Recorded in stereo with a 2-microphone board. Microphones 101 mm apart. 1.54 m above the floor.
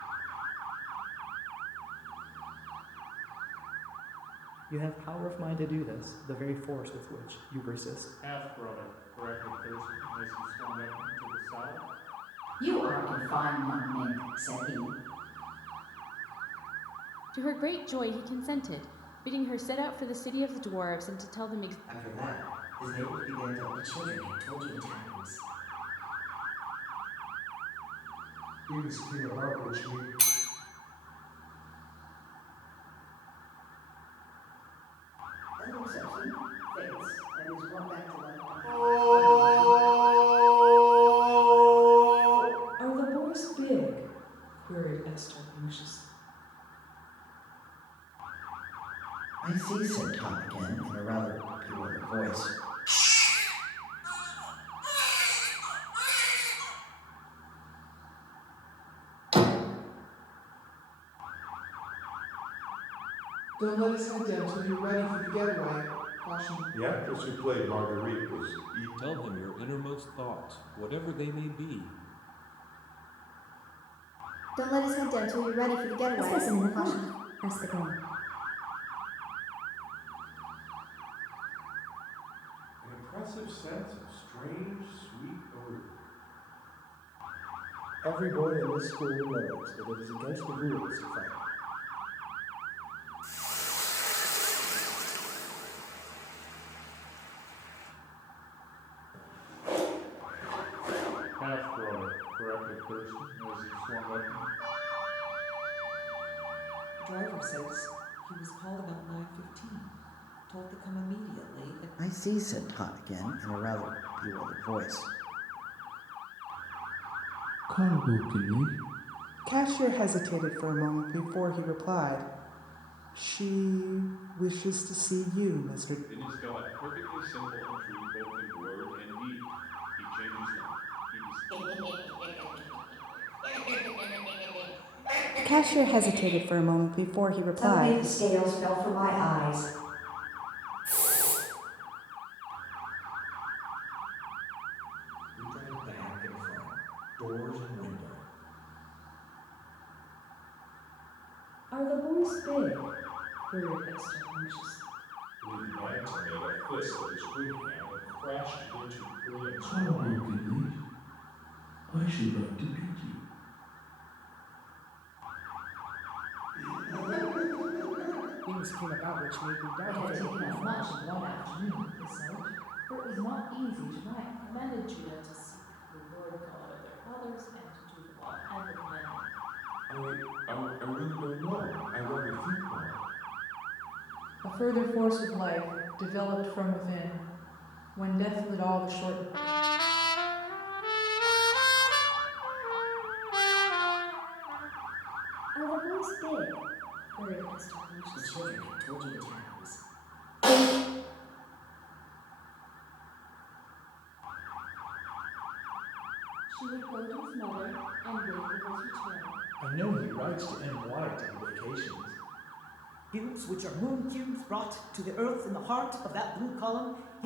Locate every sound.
4.7 s a man speaking: 20° right (ahead or behind), 0.8 m
8.2 s a man speaking: 25° left (ahead or behind), 1.8 m
12.6 s a woman speaking: 70° left (ahead or behind), 2.5 m
17.3 s a woman speaking: 35° left (ahead or behind), 0.5 m
21.9 s a man speaking: 30° right (ahead or behind), 4.5 m
23.8 s a woman speaking: 5° right (ahead or behind), 2.5 m
28.7 s a man speaking: 30° right (ahead or behind), 3 m
30.2 s a bell: centre (ahead or behind), 2.5 m
35.6 s a man speaking: 85° left, 4.5 m
38.6 s singing: 40° right (ahead or behind), 2.5 m
42.8 s a woman speaking: 70° left (ahead or behind), 2 m
49.4 s a man speaking: 15° left (ahead or behind), 3 m
52.9 s a baby crying: 35° left (ahead or behind), 1.5 m
59.3 s a door slam: 65° right (ahead or behind), 0.9 m
63.6 s a woman speaking: 65° left (ahead or behind), 2 m
66.7 s a man speaking: 25° right (ahead or behind), 2 m
69.0 s a man speaking: 65° left (ahead or behind), 0.7 m
74.6 s a woman speaking: 40° left (ahead or behind), 0.9 m
76.2 s a woman speaking: 25° right (ahead or behind), 0.9 m
82.8 s a man speaking: 50° left (ahead or behind), 3 m
88.0 s a man speaking: 25° right (ahead or behind), 1.3 m
93.2 s frying: 30° left (ahead or behind), 0.9 m
99.1 s a drawer: 25° right (ahead or behind), 3 m
101.4 s a man speaking: 20° right (ahead or behind), 1.1 m
104.6 s a trumpet: 40° right (ahead or behind), 1.5 m
107.0 s a woman speaking: 65° left (ahead or behind), 1.5 m
112.0 s a man speaking: 30° left (ahead or behind), 0.7 m
117.7 s a man speaking: 50° right (ahead or behind), 0.6 m
119.5 s a woman speaking: 50° right (ahead or behind), 0.8 m
126.1 s a man speaking: 15° left (ahead or behind), 2 m
131.5 s laughter: 70° right (ahead or behind), 3.5 m
135.4 s a woman speaking: 50° right (ahead or behind), 0.6 m
137.6 s a woman speaking: 45° left (ahead or behind), 5 m
140.8 s a hiss: 15° left (ahead or behind), 4.5 m
145.4 s a man speaking: 85° right, 2.5 m
151.7 s a woman speaking: centre (ahead or behind), 1.4 m
155.4 s a man speaking: 80° left, 4.5 m
159.6 s a man speaking: 15° left (ahead or behind), 2.5 m
166.6 s laughter: 5° right (ahead or behind), 3 m
168.5 s a man speaking: 60° right (ahead or behind), 1.1 m
169.9 s a woman speaking: 35° left (ahead or behind), 1.9 m
174.3 s a woman speaking: 85° left, 2.5 m
179.9 s a man speaking: 20° left (ahead or behind), 2.5 m
184.4 s a woman speaking: 35° left (ahead or behind), 1.8 m
189.3 s a trumpet: 45° left (ahead or behind), 0.5 m
195.6 s a woman speaking: 80° left, 1.4 m
198.2 s a woman speaking: 65° right (ahead or behind), 2.5 m
200.4 s a snare drum: 65° left (ahead or behind), 4 m
206.5 s a woman speaking: 65° right (ahead or behind), 1.4 m
209.6 s a man speaking: 65° right (ahead or behind), 1.3 m
213.1 s a man speaking: 25° right (ahead or behind), 1.2 m